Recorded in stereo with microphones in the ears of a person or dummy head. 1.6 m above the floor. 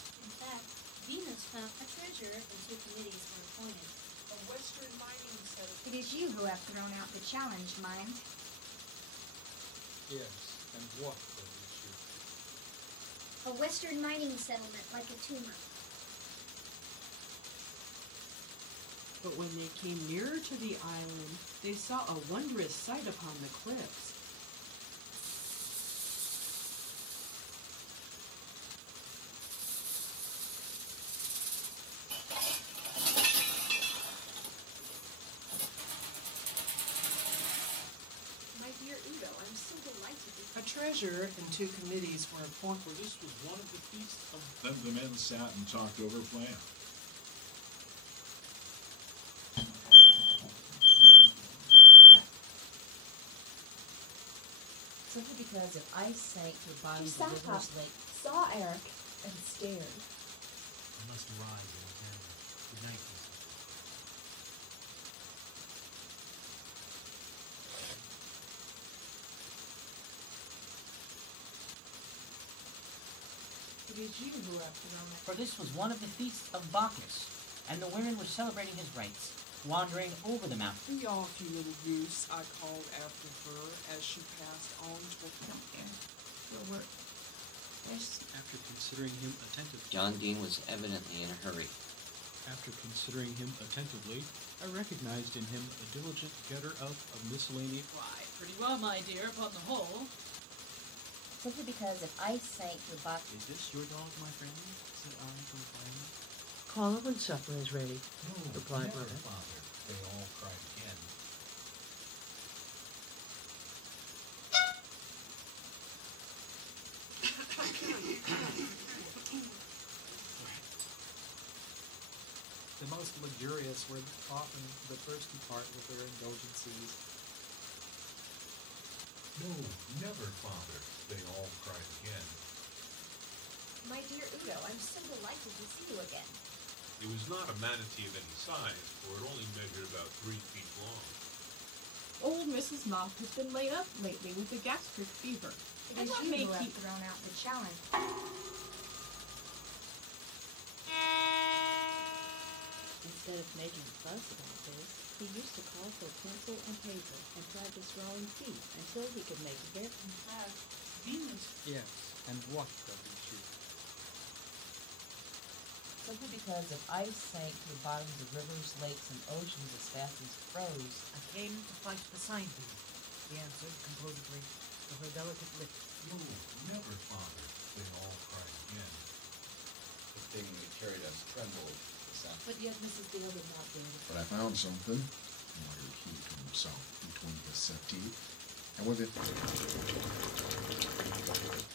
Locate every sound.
0.2 s a woman speaking: 35° right (ahead or behind), 2 m; by 1.7 s 5° left (ahead or behind), 1.1 m
1.8 s a woman speaking: 40° right (ahead or behind), 2.0 m
4.3 s a woman speaking: 40° right (ahead or behind), 2.5 m
5.8 s a woman speaking: 65° right (ahead or behind), 2.0 m
10.1 s a man speaking: 25° left (ahead or behind), 1.1 m
13.4 s a woman speaking: 50° right (ahead or behind), 1.7 m
19.2 s a woman speaking: 65° right (ahead or behind), 1.9 m
25.2 s a rattle: 60° right (ahead or behind), 2 m
32.1 s dishes clattering: 30° right (ahead or behind), 1.6 m
35.8 s keys jangling: 35° right (ahead or behind), 0.6 m
38.5 s a woman speaking: 50° right (ahead or behind), 2.0 m
40.5 s a woman speaking: 50° right (ahead or behind), 1.4 m
42.9 s a man speaking: 45° left (ahead or behind), 1.0 m
44.6 s a man speaking: 75° right (ahead or behind), 2 m
49.6 s a fire alarm: 15° left (ahead or behind), 1.2 m
55.1 s a woman speaking: 60° right (ahead or behind), 0.7 m
57.0 s a woman speaking: 20° left (ahead or behind), 0.8 m
61.0 s a man speaking: 35° right (ahead or behind), 2.5 m
67.6 s cutlery clinking: 30° right (ahead or behind), 2.5 m
73.9 s a woman speaking: 35° right (ahead or behind), 1.1 m
75.3 s a man speaking: 5° right (ahead or behind), 0.7 m
80.9 s a woman speaking: 35° left (ahead or behind), 0.7 m
85.4 s a woman speaking: 85° right, 1.3 m
88.3 s a man speaking: 80° right, 0.6 m
89.9 s a man speaking: 25° left (ahead or behind), 1.0 m
92.5 s a man speaking: 15° right (ahead or behind), 0.6 m
97.9 s a woman speaking: 60° right (ahead or behind), 0.7 m
101.4 s a woman speaking: 5° right (ahead or behind), 0.7 m
103.3 s a man speaking: 40° left (ahead or behind), 0.7 m
106.7 s a woman speaking: centre (ahead or behind), 0.8 m
108.2 s a man speaking: 30° right (ahead or behind), 2.0 m
114.5 s a violin: 65° left (ahead or behind), 0.6 m
117.1 s throat clearing: 80° right, 0.7 m
120.8 s tapping: 60° right (ahead or behind), 1.2 m
122.8 s a man speaking: 40° left (ahead or behind), 0.7 m
129.3 s a man speaking: 15° left (ahead or behind), 1.2 m
133.8 s a woman speaking: 20° right (ahead or behind), 1.9 m
137.0 s a man speaking: 35° right (ahead or behind), 2.5 m
142.2 s a woman speaking: 80° right, 1.7 m
145.9 s a woman speaking: 70° right (ahead or behind), 1.4 m
147.8 s knocking: 15° right (ahead or behind), 0.6 m
150.9 s a violin: 70° left (ahead or behind), 0.9 m
153.0 s a woman speaking: 30° right (ahead or behind), 0.5 m
160.0 s a woman speaking: 50° right (ahead or behind), 2 m
161.7 s a man speaking: 30° left (ahead or behind), 0.5 m
166.0 s a woman speaking: 20° left (ahead or behind), 0.9 m
171.1 s a man speaking: 15° right (ahead or behind), 0.7 m
176.0 s a man speaking: 70° right (ahead or behind), 2 m
180.1 s a man speaking: 45° right (ahead or behind), 2.5 m
182.5 s a woman speaking: 50° right (ahead or behind), 1.8 m
184.1 s a man speaking: 60° left (ahead or behind), 0.9 m
189.2 s boiling: 70° left (ahead or behind), 0.7 m